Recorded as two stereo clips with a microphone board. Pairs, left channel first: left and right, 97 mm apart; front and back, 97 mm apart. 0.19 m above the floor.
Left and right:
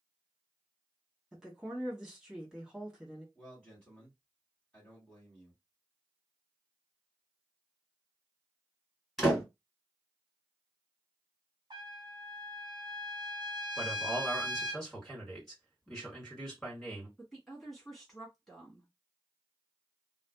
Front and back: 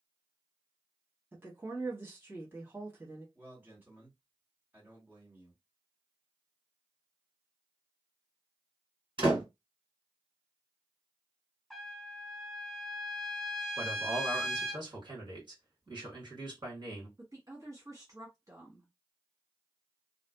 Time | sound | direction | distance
1.3 | a woman speaking | 165° right | 1.4 m
3.4 | a man speaking | 150° left | 1.7 m
9.2 | a door slam | 175° left | 2 m
11.7 | a trumpet | 90° right | 0.7 m
13.8 | a man speaking | 170° left | 2 m
17.2 | a woman speaking | 175° left | 1.2 m